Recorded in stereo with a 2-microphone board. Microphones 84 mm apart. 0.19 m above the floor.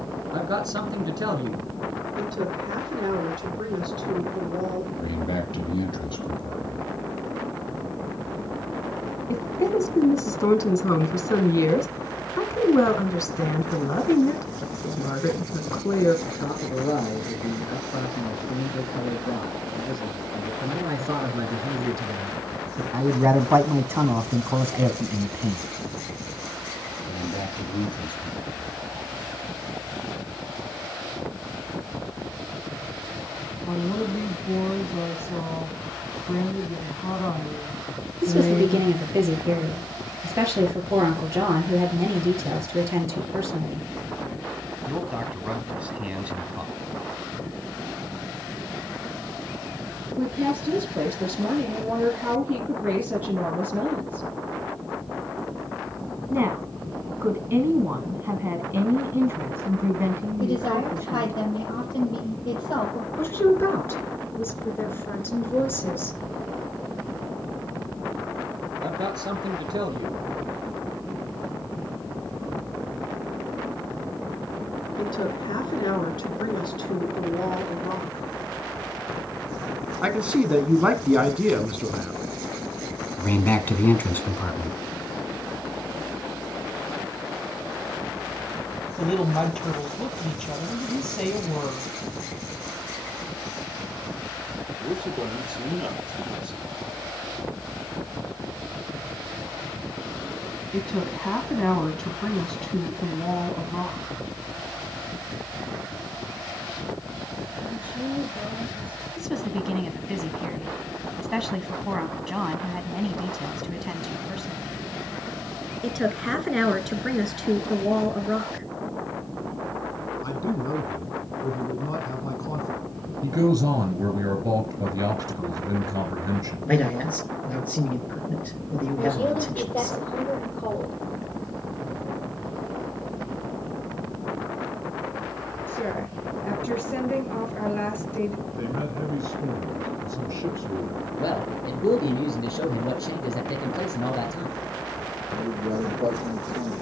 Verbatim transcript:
I've got something to tell you. It took half an hour to bring us to the wall. Bring back to the entrance compartment. If it has been Missus Thornton's home for some years, I can well understand her loving it, said Margaret in her clear... The top of the rise will be cut off in a strangely colored rock. And listen, the more I thought of my behavior today, I would rather bite my tongue off than cause air from any pain. Going back to the entrance compartment. On one of these boards I saw branded in hot iron. This was the beginning of a busy period, especially for poor Uncle John, who had many details to attend to personally. The old doctor rubbed his hands in thought. We passed his place this morning and wondered how he could raise such enormous millions. Now, could anyone have had any interest in preventing the, the desire to hide them may often mean itself. What are you about? Whispered their frightened voices. I've got something to tell you. It took half an hour to bring us to the wall of rock. I can see that you like the idea, Mister Lamb. Ran back to the entrance compartment. The little mud turtles looked at each other and didn't say a word. Woods are burning soon enough, Mister Dawson. It took half an hour to bring us to the wall of rock. Aren't you going to... This was the beginning of a busy period, especially for poor Uncle John, who had many details to attend to personally. It took half an hour to bring us to the wall of rock. I do know him, or he would not have my confidence. He goes on where we are balked by the obstacles of incomprehension. Might I ask, without seeming impertinent, whether you have any intention of... effects of hunger and cold. Sir, after sending off our last data... They met heavy storms, and some ships were wrecked. Well, it will be amusing to show him what changes have taken place in all that time. I would rather bite my tongue.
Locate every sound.
0.3 s a man speaking: 50° right (ahead or behind), 2.5 m
2.2 s a woman speaking: 60° right (ahead or behind), 2.5 m
5.0 s a man speaking: 65° left (ahead or behind), 3.5 m
9.3 s a woman speaking: 40° left (ahead or behind), 1.3 m
16.2 s a man speaking: 55° left (ahead or behind), 2.5 m
20.6 s a man speaking: 40° right (ahead or behind), 2 m
22.9 s a man speaking: 25° right (ahead or behind), 1.1 m
27.0 s a man speaking: 70° left (ahead or behind), 3 m
33.6 s a woman speaking: 30° left (ahead or behind), 1.5 m
38.2 s a woman speaking: 35° right (ahead or behind), 3.5 m
44.9 s a man speaking: 15° right (ahead or behind), 1.5 m
50.2 s a woman speaking: 20° right (ahead or behind), 3 m
56.3 s a woman speaking: 30° right (ahead or behind), 1.9 m
60.4 s a woman speaking: 65° left (ahead or behind), 5 m
63.2 s a woman speaking: 25° left (ahead or behind), 3 m
68.8 s a man speaking: 55° right (ahead or behind), 3.5 m
75.0 s a woman speaking: 60° left (ahead or behind), 3 m
80.0 s a man speaking: 15° right (ahead or behind), 1.4 m
83.2 s a man speaking: 20° left (ahead or behind), 1.5 m
89.0 s a woman speaking: 10° left (ahead or behind), 4 m
94.8 s a man speaking: 10° right (ahead or behind), 4 m
100.7 s a woman speaking: 10° left (ahead or behind), 1.3 m
107.6 s a woman speaking: 20° right (ahead or behind), 4 m
109.2 s a woman speaking: 5° right (ahead or behind), 1.3 m
115.8 s a woman speaking: 5° right (ahead or behind), 2 m
120.2 s a man speaking: 45° left (ahead or behind), 1.7 m
123.2 s a man speaking: 45° right (ahead or behind), 2.5 m
126.7 s a man speaking: 20° left (ahead or behind), 3.5 m
129.0 s a woman speaking: 25° left (ahead or behind), 5.5 m
135.7 s a woman speaking: 25° left (ahead or behind), 3.5 m
138.5 s a man speaking: 40° right (ahead or behind), 2 m
141.2 s a man speaking: 50° left (ahead or behind), 2.5 m
145.3 s a man speaking: 50° right (ahead or behind), 4 m